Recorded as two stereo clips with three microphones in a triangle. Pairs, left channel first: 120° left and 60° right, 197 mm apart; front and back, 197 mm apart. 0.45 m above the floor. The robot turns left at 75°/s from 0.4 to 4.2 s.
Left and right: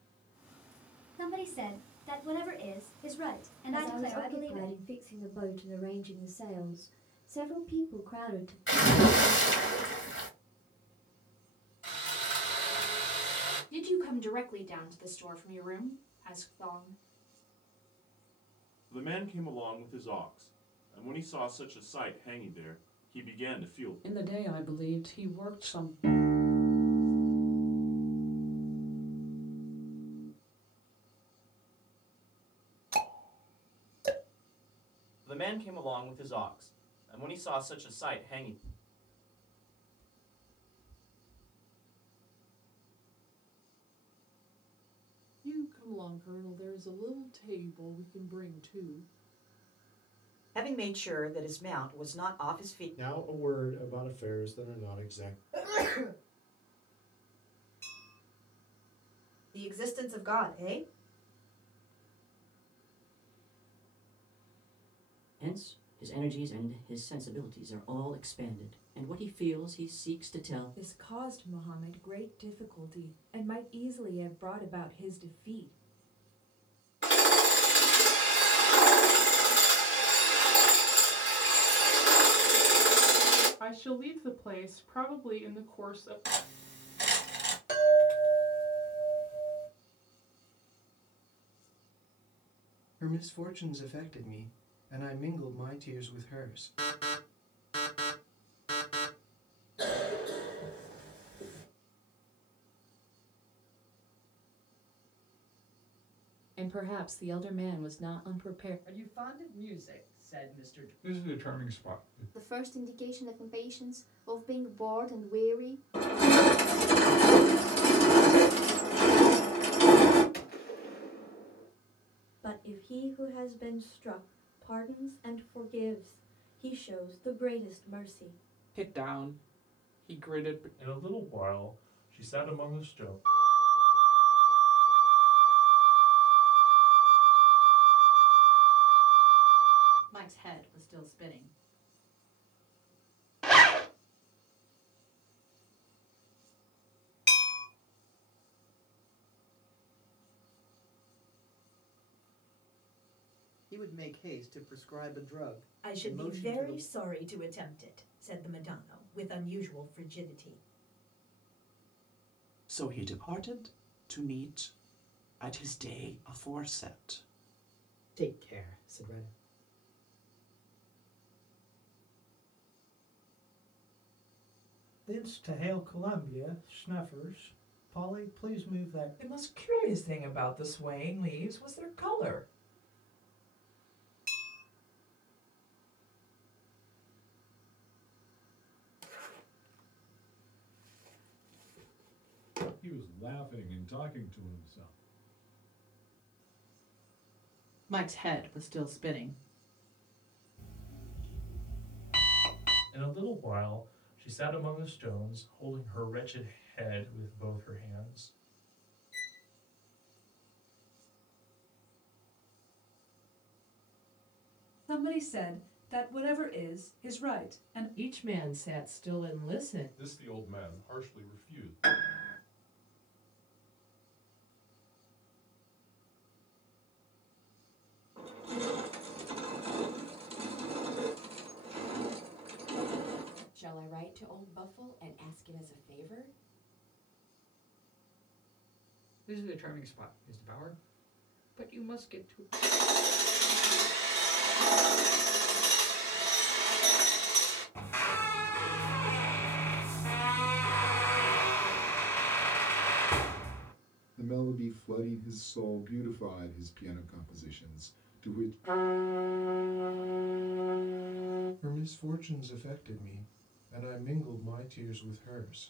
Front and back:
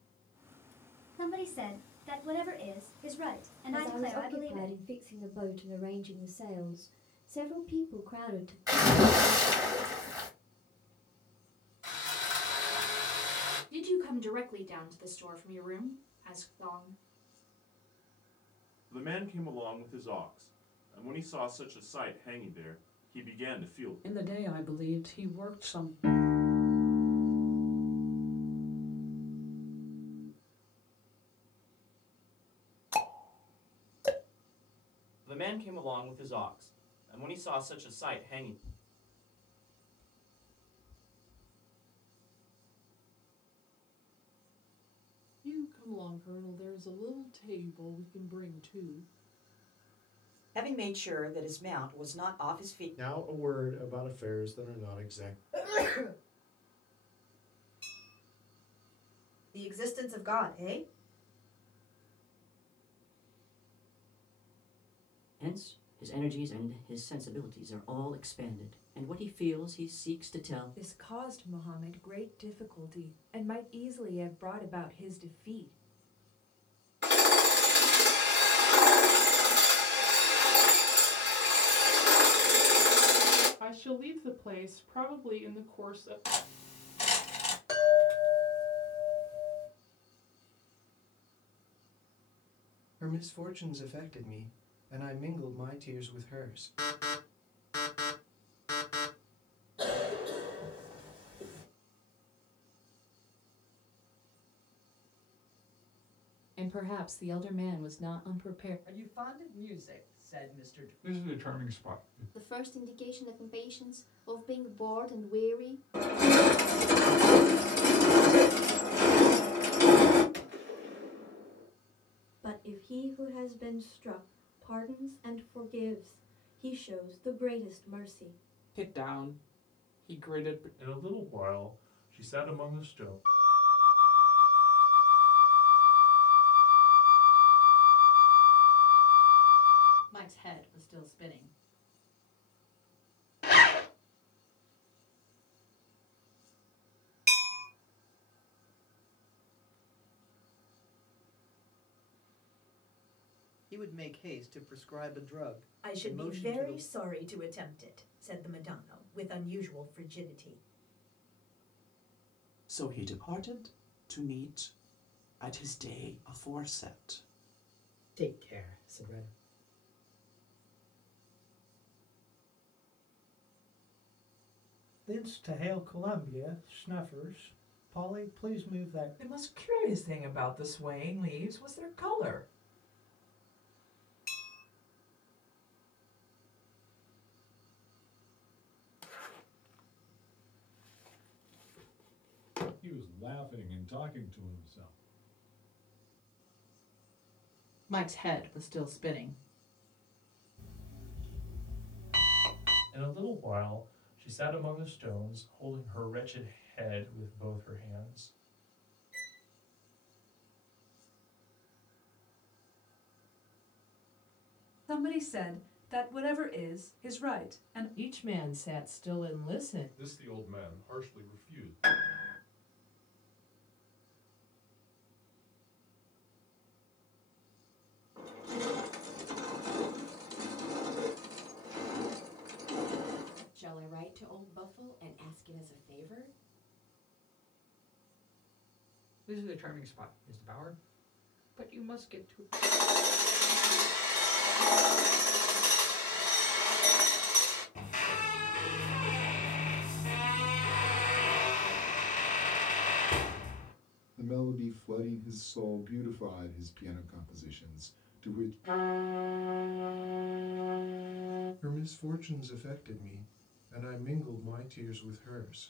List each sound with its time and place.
1.2 s a woman speaking: 35° right, 1.6 m; by 4.7 s 100° left, 1.6 m
3.7 s a woman speaking: 150° right, 1.0 m; by 8.6 s 175° left, 1.0 m
8.7 s a splash: 110° left, 1.0 m
11.8 s sawing: 165° left, 2.5 m
13.7 s a woman speaking: 160° left, 1.5 m
18.9 s a man speaking: 120° left, 0.8 m
24.0 s a woman speaking: 70° left, 1.0 m
26.0 s a guitar: 170° left, 2 m
32.9 s ticking: 100° right, 0.5 m
35.3 s a man speaking: straight behind, 1.4 m
38.6 s tearing paper: 130° left, 2 m
45.4 s a woman speaking: 25° right, 0.7 m
50.5 s a man speaking: 160° right, 1.1 m
53.0 s a man speaking: 85° left, 0.9 m
55.5 s a sneeze: 110° right, 1.4 m
57.8 s a bell: straight behind, 1.3 m
59.5 s a woman speaking: 110° right, 1.4 m
65.4 s a man speaking: 100° right, 0.9 m
70.8 s a woman speaking: 95° right, 1.0 m
77.0 s hammering: 150° left, 2 m
83.6 s a woman speaking: 160° right, 0.9 m
86.2 s cutlery clinking: 55° right, 0.8 m
87.7 s a chime: 115° left, 1.2 m
93.0 s a man speaking: 130° left, 1.5 m
96.8 s an alarm: 70° left, 1.1 m
99.8 s a cough: 125° left, 1.7 m
106.6 s a woman speaking: 25° right, 1.2 m
108.8 s a woman speaking: 155° left, 2.5 m
111.0 s a man speaking: 140° left, 1.4 m
112.3 s a woman speaking: 10° right, 0.8 m
115.9 s crushing: 120° left, 1.4 m
120.3 s a gunshot: 155° left, 1.0 m
122.4 s a woman speaking: 145° left, 1.8 m
128.8 s a woman speaking: 15° left, 0.8 m
130.8 s a man speaking: 175° left, 1.8 m
133.2 s a flute: 50° right, 0.5 m
140.1 s a woman speaking: 10° right, 1.2 m
143.4 s a zipper: 30° left, 0.6 m
147.3 s a bell: 145° left, 0.8 m
153.7 s a man speaking: 95° left, 0.8 m
155.8 s a woman speaking: 120° left, 1.6 m
162.7 s a woman speaking: 40° left, 0.7 m
168.2 s a man speaking: 155° left, 2.0 m
175.1 s a man speaking: 175° left, 1.9 m
179.2 s a woman speaking: 170° left, 1.8 m
184.3 s a bell: 30° right, 0.7 m
189.0 s a zipper: 80° right, 0.5 m
192.8 s a man speaking: 125° left, 2.5 m
197.9 s a woman speaking: 20° right, 1.0 m
200.6 s an alarm clock: 165° left, 1.2 m
202.9 s a man speaking: 135° left, 2.5 m
209.1 s a violin: 95° left, 0.7 m
214.9 s a woman speaking: 95° left, 1.4 m
218.0 s a woman speaking: 70° right, 0.9 m
220.0 s a man speaking: 170° left, 1.8 m
221.8 s a piano: 130° left, 1.6 m
228.2 s crushing: 110° right, 0.8 m
233.6 s a woman speaking: 160° left, 2.5 m
239.3 s a man speaking: 135° left, 1.3 m
242.5 s hammering: 105° right, 1.5 m
247.8 s a squeak: 40° left, 0.5 m
254.2 s a man speaking: 130° left, 2 m
258.6 s a trumpet: 40° left, 0.6 m
261.6 s a man speaking: 90° right, 1.5 m